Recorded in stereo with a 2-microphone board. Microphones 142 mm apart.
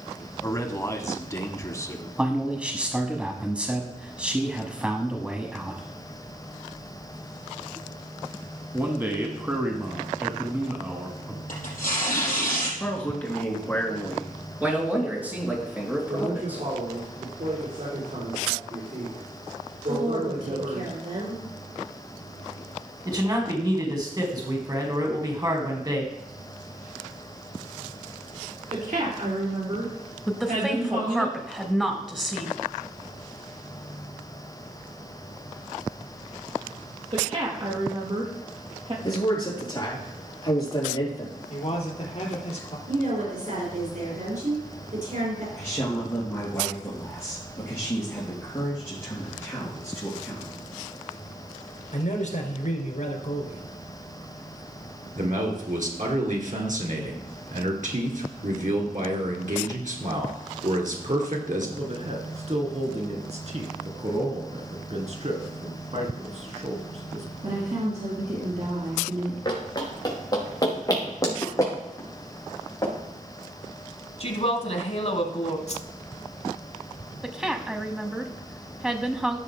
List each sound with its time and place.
0.4 s a man speaking: 20° left (ahead or behind), 1.3 m
2.2 s a man speaking: 10° right (ahead or behind), 1.0 m
8.7 s a man speaking: 15° right (ahead or behind), 1.2 m
11.5 s tearing paper: 75° left (ahead or behind), 4.5 m
12.8 s a man speaking: 10° left (ahead or behind), 2.5 m
14.6 s a man speaking: 15° right (ahead or behind), 3.5 m
16.1 s a man speaking: 70° right (ahead or behind), 6 m
19.9 s a woman speaking: 75° right (ahead or behind), 5.5 m
23.1 s a man speaking: 30° right (ahead or behind), 1.6 m
28.7 s a woman speaking: 70° right (ahead or behind), 4.5 m
30.3 s a woman speaking: 5° right (ahead or behind), 1.0 m
37.1 s a woman speaking: 45° right (ahead or behind), 4 m
39.0 s a man speaking: 30° left (ahead or behind), 4.5 m
41.5 s a man speaking: 45° left (ahead or behind), 3.5 m
42.9 s a woman speaking: 70° right (ahead or behind), 6 m
45.5 s a woman speaking: 20° left (ahead or behind), 3.5 m
51.9 s a man speaking: 60° left (ahead or behind), 2.5 m
55.1 s a man speaking: 65° right (ahead or behind), 2.5 m
61.8 s a man speaking: 50° right (ahead or behind), 2.5 m
67.4 s a woman speaking: 50° right (ahead or behind), 2.5 m
69.5 s running footsteps: 30° left (ahead or behind), 3.5 m; by 72.9 s 20° left (ahead or behind), 5.5 m
74.2 s a woman speaking: 45° left (ahead or behind), 1.8 m
75.7 s a whoosh: 50° left (ahead or behind), 0.6 m
77.2 s a woman speaking: 5° right (ahead or behind), 1.0 m